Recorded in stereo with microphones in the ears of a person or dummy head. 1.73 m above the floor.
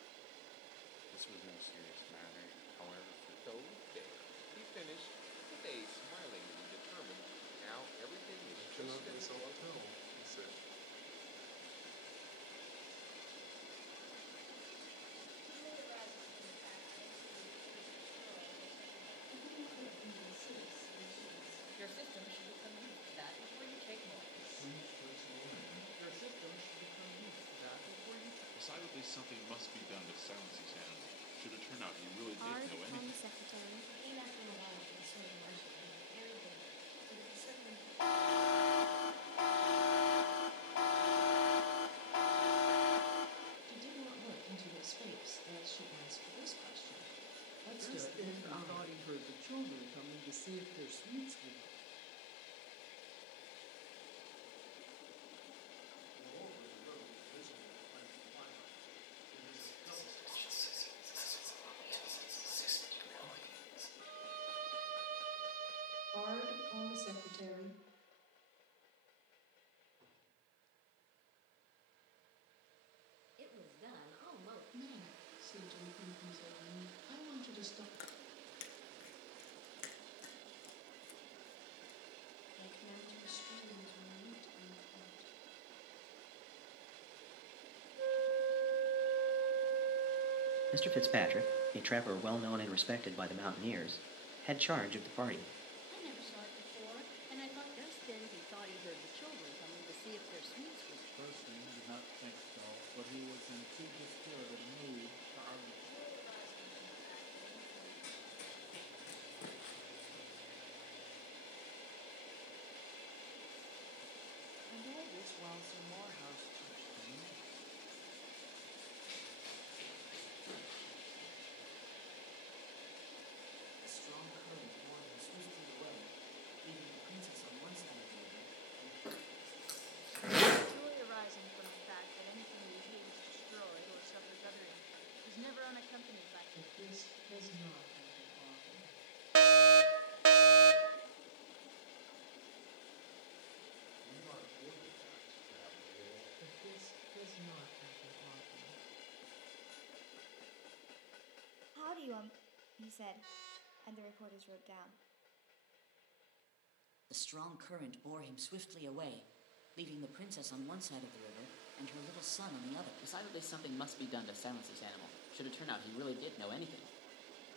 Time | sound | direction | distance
1.1 | a man speaking | 10° left (ahead or behind) | 0.7 m
3.5 | a man speaking | centre (ahead or behind) | 0.9 m
8.6 | a man speaking | 60° right (ahead or behind) | 1.5 m
15.5 | a woman speaking | 45° right (ahead or behind) | 4.5 m
19.3 | a woman speaking | 85° left | 6 m
21.8 | a woman speaking | 15° right (ahead or behind) | 2 m
24.4 | a man speaking | 45° left (ahead or behind) | 8.5 m
26.0 | a woman speaking | 70° right (ahead or behind) | 1.0 m
28.6 | a man speaking | 10° right (ahead or behind) | 1.1 m
32.4 | a woman speaking | 60° right (ahead or behind) | 0.6 m
33.9 | a woman speaking | 55° right (ahead or behind) | 7 m
38.0 | a buzzer | 65° left (ahead or behind) | 1.0 m
43.7 | a woman speaking | 30° right (ahead or behind) | 1.7 m
47.8 | a woman speaking | 45° right (ahead or behind) | 1.2 m
56.1 | a man speaking | 75° left (ahead or behind) | 3 m
59.6 | whispering | 10° left (ahead or behind) | 2 m
64.0 | a violin | 50° right (ahead or behind) | 0.8 m
66.1 | a woman speaking | 60° right (ahead or behind) | 6.5 m
70.0 | a cupboard door | 35° right (ahead or behind) | 5.5 m
73.4 | a woman speaking | 60° right (ahead or behind) | 1.1 m
74.7 | a woman speaking | 30° right (ahead or behind) | 3 m
77.9 | chewing | 65° left (ahead or behind) | 1.4 m
82.6 | a woman speaking | 40° left (ahead or behind) | 2.5 m
88.0 | a flute | 60° right (ahead or behind) | 0.7 m
90.7 | a man speaking | 15° right (ahead or behind) | 0.9 m
95.9 | a woman speaking | 5° right (ahead or behind) | 1.5 m
97.8 | a woman speaking | 5° right (ahead or behind) | 0.7 m
101.2 | a man speaking | 30° right (ahead or behind) | 0.8 m
105.8 | a woman speaking | 55° left (ahead or behind) | 3 m
108.0 | running footsteps | 65° left (ahead or behind) | 4 m
114.7 | a woman speaking | 10° right (ahead or behind) | 0.8 m
119.1 | running footsteps | 45° left (ahead or behind) | 7 m
123.8 | a man speaking | 75° right (ahead or behind) | 2.5 m
129.1 | a zipper | 5° right (ahead or behind) | 3 m
130.7 | a woman speaking | 65° right (ahead or behind) | 0.6 m
136.5 | a woman speaking | 45° right (ahead or behind) | 4 m
139.3 | a fire alarm | 65° right (ahead or behind) | 1.0 m
144.0 | a man speaking | 10° left (ahead or behind) | 5 m
146.4 | a woman speaking | 50° right (ahead or behind) | 1.0 m
151.8 | a woman speaking | 30° right (ahead or behind) | 0.7 m
157.1 | a man speaking | 60° right (ahead or behind) | 1.0 m
163.0 | a man speaking | 30° left (ahead or behind) | 0.7 m